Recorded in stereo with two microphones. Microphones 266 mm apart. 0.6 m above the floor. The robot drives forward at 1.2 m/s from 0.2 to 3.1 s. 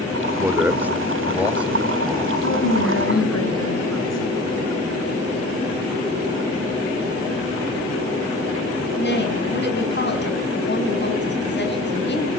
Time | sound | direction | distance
0.4 | a man speaking | 10° right (ahead or behind) | 1.8 m
2.4 | a woman speaking | 70° left (ahead or behind) | 9.5 m
9.0 | a woman speaking | 40° left (ahead or behind) | 4.5 m